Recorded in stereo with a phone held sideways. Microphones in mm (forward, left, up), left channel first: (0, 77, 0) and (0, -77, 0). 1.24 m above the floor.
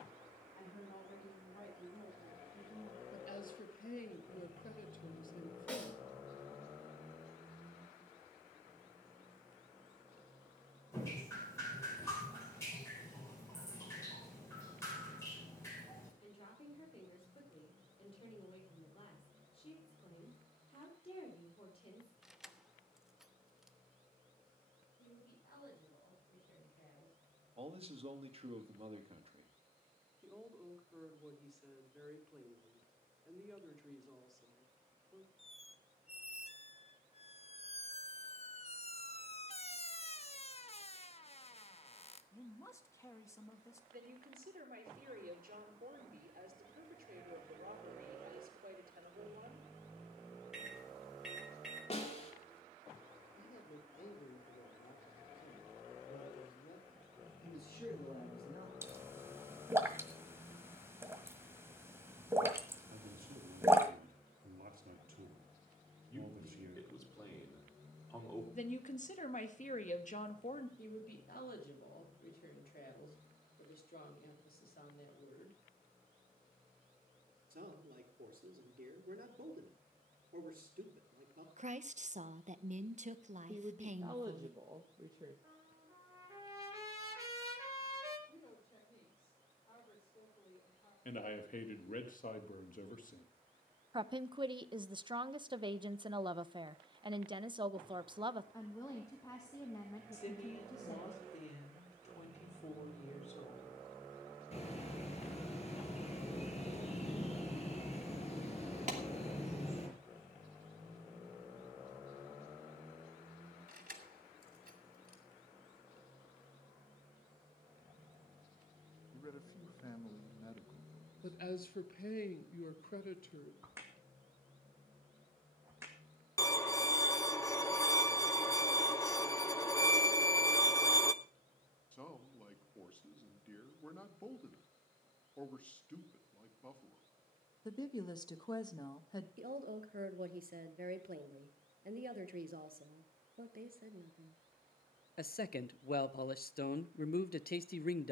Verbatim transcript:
I heard already right, we will. But as for paying your creditors in full, and dropping her fingers quickly and turning away from the glass, she exclaimed, "How dare you, Hortense?" "You will be eligible," returned Fairy. All this is only true of the mother country. The old oak heard what he said very plainly, and the other trees also. But you must carry some of this. Then you consider my theory of John Hornby as the perpetrator of the robbery as quite a tenable one? He had been angry for the lack of the key. He was sure the lad was not. I can certainly and last night too. You, it was plain. Hung over. Then you consider my theory of John Hornby. He would be eligible, returned Travels, with a strong emphasis on that word. Some, like horses and deer, were not bold enough, or were stupid like others. Christ saw that men took life painfully. He would be eligible, returned. You know techniques, however skillfully and I have hated red sideburns ever since. Propinquity is the strongest of agents in a love affair, and in Dennis Oglethorpe's love affair, unwilling to pass the amendment, he continued to say, was then twenty-four years old. He read a few family medical books. But as for paying your creditors, some, like horses and deer, were not bold enough, or were stupid like buffalo. The bibulus de Quesnel had... The old oak heard what he said very plainly, and the other trees also, but they said nothing. A second well-polished stone removed a tasty ring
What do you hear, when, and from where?
0.6 s a woman speaking: 60° left (ahead or behind), 8.5 m
3.1 s a woman speaking: 60° left (ahead or behind), 1.8 m
5.7 s a snare drum: 10° left (ahead or behind), 3.5 m
10.9 s dripping: 20° left (ahead or behind), 6.5 m
16.2 s a woman speaking: 40° left (ahead or behind), 3.5 m
22.2 s keys jangling: centre (ahead or behind), 1.0 m
25.0 s a woman speaking: 70° left (ahead or behind), 8.5 m
27.6 s a man speaking: 40° right (ahead or behind), 1.8 m
30.2 s a woman speaking: centre (ahead or behind), 3 m
35.4 s a squeak: 45° left (ahead or behind), 0.9 m
42.3 s a man speaking: 20° left (ahead or behind), 1.7 m
43.9 s a woman speaking: 70° right (ahead or behind), 4 m
50.5 s a microwave: 5° right (ahead or behind), 4 m
51.9 s a snare drum: 40° left (ahead or behind), 3 m
53.4 s a man speaking: 60° left (ahead or behind), 3 m
57.4 s a man speaking: 85° left, 7.5 m
58.8 s a pop: 15° right (ahead or behind), 1.5 m
62.9 s a man speaking: 70° right (ahead or behind), 3.5 m
66.1 s a man speaking: 20° left (ahead or behind), 4 m
68.5 s a woman speaking: 55° left (ahead or behind), 1.5 m
70.8 s a woman speaking: 75° left (ahead or behind), 3.5 m
77.5 s a man speaking: 80° right, 2.5 m
81.6 s a woman speaking: 50° right (ahead or behind), 0.9 m
83.5 s a woman speaking: 25° right (ahead or behind), 1.3 m
85.4 s a trumpet: 20° right (ahead or behind), 3.5 m
88.3 s a woman speaking: 30° left (ahead or behind), 4 m
91.0 s a man speaking: 60° left (ahead or behind), 1.5 m
93.9 s a woman speaking: 30° right (ahead or behind), 0.6 m
98.5 s a woman speaking: 20° left (ahead or behind), 1.7 m
100.1 s a woman speaking: 45° left (ahead or behind), 4 m
104.5 s a bird: 45° left (ahead or behind), 5 m
108.9 s a clap: 55° right (ahead or behind), 2.5 m
113.7 s keys jangling: 70° right (ahead or behind), 2.5 m
119.1 s a man speaking: 25° left (ahead or behind), 1.1 m
121.2 s a woman speaking: 70° left (ahead or behind), 1.1 m
123.6 s a crack: 15° right (ahead or behind), 2.5 m
126.4 s a violin: 20° left (ahead or behind), 0.8 m
131.9 s a man speaking: 10° left (ahead or behind), 1.5 m
137.7 s a woman speaking: 25° left (ahead or behind), 1.1 m
139.4 s a woman speaking: 70° right (ahead or behind), 1.3 m
145.2 s a man speaking: 75° left (ahead or behind), 0.6 m